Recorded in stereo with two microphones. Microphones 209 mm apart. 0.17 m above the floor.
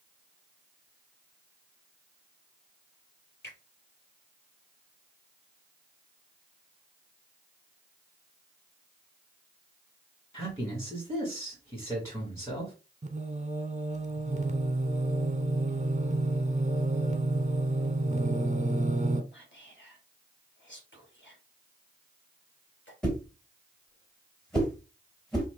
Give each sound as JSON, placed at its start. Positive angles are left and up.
{"t": 3.4, "sound": "a finger snap", "side_deg": 55, "distance_m": 4.0}
{"t": 10.3, "sound": "a man speaking", "side_deg": 15, "distance_m": 1.9}
{"t": 13.0, "sound": "singing", "side_deg": -35, "distance_m": 0.7}
{"t": 19.3, "sound": "whispering", "side_deg": 65, "distance_m": 2.5}
{"t": 23.0, "sound": "a whoosh", "side_deg": 5, "distance_m": 1.9}